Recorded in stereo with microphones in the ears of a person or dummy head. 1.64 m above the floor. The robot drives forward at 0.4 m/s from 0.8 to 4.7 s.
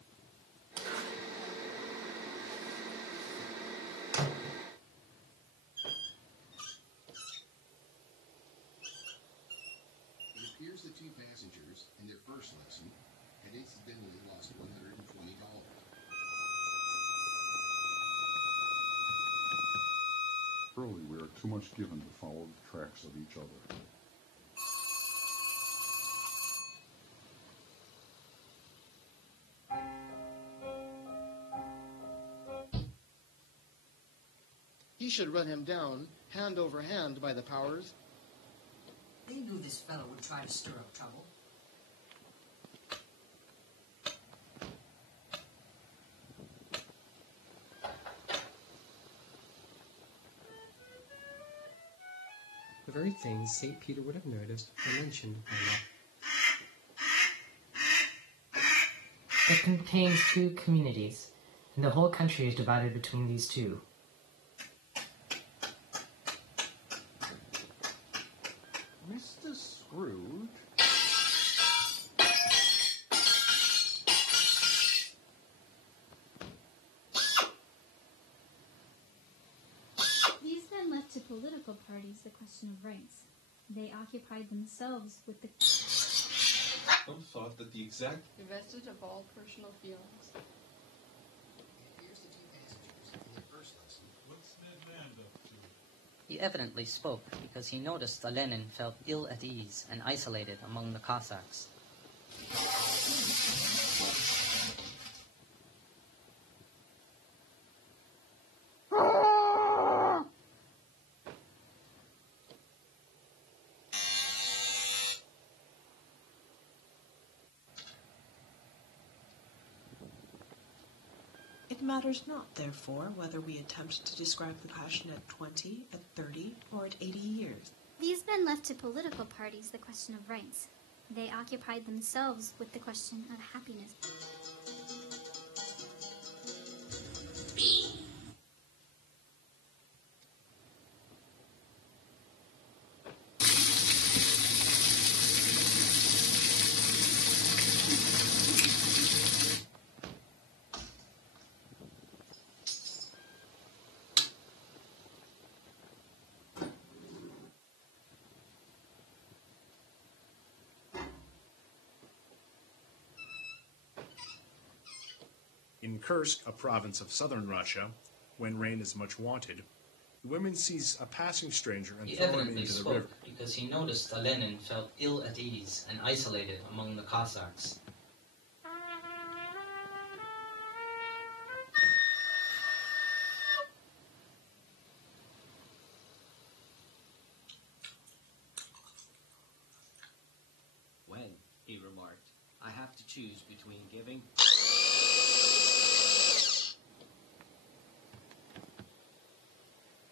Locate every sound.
0.8 s a zipper: 25° right (ahead or behind), 1.5 m; by 4.5 s 15° right (ahead or behind), 2.5 m
5.8 s a squeak: 25° left (ahead or behind), 6.5 m
10.3 s a man speaking: 85° left, 5 m
16.1 s a violin: 65° left (ahead or behind), 3.5 m
20.8 s a man speaking: 10° left (ahead or behind), 0.7 m
24.6 s a phone ringing: 35° left (ahead or behind), 2.5 m
29.7 s a piano: 50° left (ahead or behind), 4.5 m
32.7 s a shout: 35° left (ahead or behind), 0.9 m
35.0 s a man speaking: 60° left (ahead or behind), 0.7 m
39.3 s a man speaking: 85° left, 4.5 m
42.9 s a clunk: 5° left (ahead or behind), 0.9 m
47.8 s knocking: 40° left (ahead or behind), 5 m
50.4 s a flute: 75° left (ahead or behind), 5 m
52.9 s a man speaking: 65° left (ahead or behind), 0.6 m
54.8 s a scream: 75° left (ahead or behind), 2 m
59.5 s a man speaking: 55° right (ahead or behind), 1.2 m
64.6 s a clap: 40° left (ahead or behind), 6 m
69.0 s a man speaking: 20° left (ahead or behind), 0.5 m
70.8 s breaking glass: 50° left (ahead or behind), 2.5 m
77.1 s a drill: 35° left (ahead or behind), 5.5 m
80.4 s a woman speaking: 55° left (ahead or behind), 0.7 m
85.6 s a bird: 65° left (ahead or behind), 1.2 m
87.1 s a man speaking: 30° left (ahead or behind), 3 m
88.4 s a woman speaking: 15° left (ahead or behind), 2 m
91.8 s a man speaking: 75° left (ahead or behind), 6.5 m
94.2 s a man speaking: 80° left, 3.5 m
96.3 s a man speaking: 10° right (ahead or behind), 0.8 m
102.3 s tape being pulled: 45° left (ahead or behind), 2 m
108.9 s a scream: 20° left (ahead or behind), 0.6 m
113.9 s a buzzer: 35° left (ahead or behind), 1.4 m
117.8 s a dropped coin: 60° left (ahead or behind), 6.5 m
121.7 s a woman speaking: 85° left, 1.1 m
128.0 s a woman speaking: 55° right (ahead or behind), 0.5 m
134.0 s a guitar: 85° left, 2.5 m
136.9 s a bird: 40° right (ahead or behind), 1.6 m
143.4 s boiling: 60° left (ahead or behind), 1.6 m
148.6 s a finger snap: 75° left (ahead or behind), 1.4 m
150.7 s keys jangling: 10° right (ahead or behind), 1.3 m
154.2 s a snare drum: 30° right (ahead or behind), 1.0 m
156.6 s a sliding door: 80° left, 4 m
160.9 s tapping: 20° left (ahead or behind), 2 m
163.2 s a squeak: 55° left (ahead or behind), 1.7 m
165.8 s a man speaking: 60° left (ahead or behind), 0.7 m
172.1 s a man speaking: 40° left (ahead or behind), 5 m
178.6 s a trumpet: 20° left (ahead or behind), 0.9 m
181.7 s a flute: 10° left (ahead or behind), 0.8 m
187.5 s chewing: 5° right (ahead or behind), 1.7 m
191.1 s a man speaking: 80° left, 1.3 m
194.4 s a blender: 30° left (ahead or behind), 0.6 m